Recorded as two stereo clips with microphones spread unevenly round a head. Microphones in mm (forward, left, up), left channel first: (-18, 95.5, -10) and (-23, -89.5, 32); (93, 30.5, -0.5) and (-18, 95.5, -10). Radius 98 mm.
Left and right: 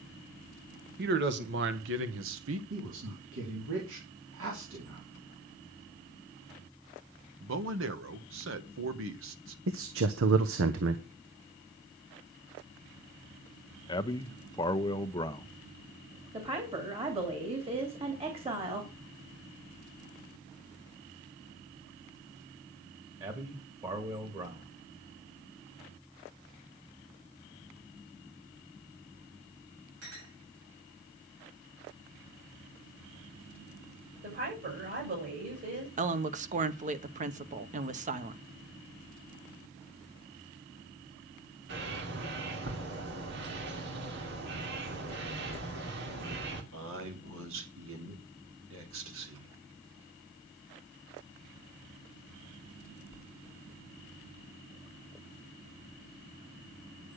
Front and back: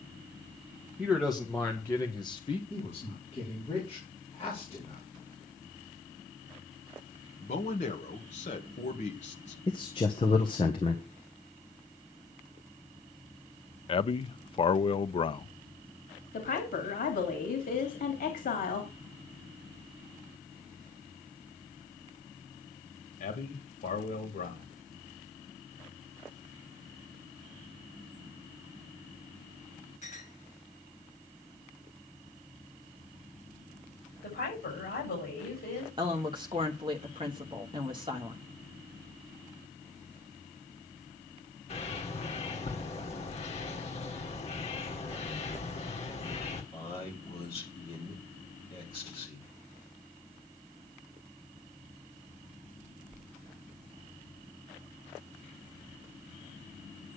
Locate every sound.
1.0 s a man speaking: 125° right, 1.7 m; by 2.6 s 90° right, 1.3 m
2.7 s a woman speaking: 105° right, 4.5 m
7.4 s a man speaking: 80° right, 1.5 m
9.7 s a man speaking: 95° right, 1.1 m
13.9 s a man speaking: 15° left, 0.8 m
16.3 s a woman speaking: 30° right, 3 m
23.2 s a man speaking: 30° right, 2.5 m
30.0 s a clink: 85° right, 8 m
34.2 s a woman speaking: 55° right, 7.5 m
36.0 s a woman speaking: 140° right, 1.2 m
41.7 s a bird: 75° right, 2.5 m
46.7 s a man speaking: 100° right, 3.5 m
53.1 s a whoosh: 50° right, 9 m